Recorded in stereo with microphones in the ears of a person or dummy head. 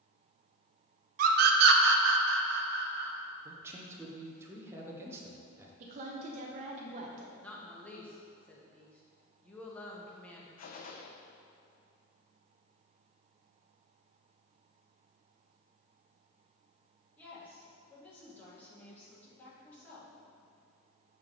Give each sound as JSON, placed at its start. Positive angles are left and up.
{"t": 1.2, "sound": "a scream", "side_deg": -50, "distance_m": 1.0}
{"t": 3.5, "sound": "a man speaking", "side_deg": -15, "distance_m": 0.7}
{"t": 5.8, "sound": "a woman speaking", "side_deg": -45, "distance_m": 0.6}
{"t": 7.4, "sound": "a woman speaking", "side_deg": 10, "distance_m": 1.1}
{"t": 10.6, "sound": "a gunshot", "side_deg": 50, "distance_m": 0.5}
{"t": 17.2, "sound": "a woman speaking", "side_deg": 15, "distance_m": 2.0}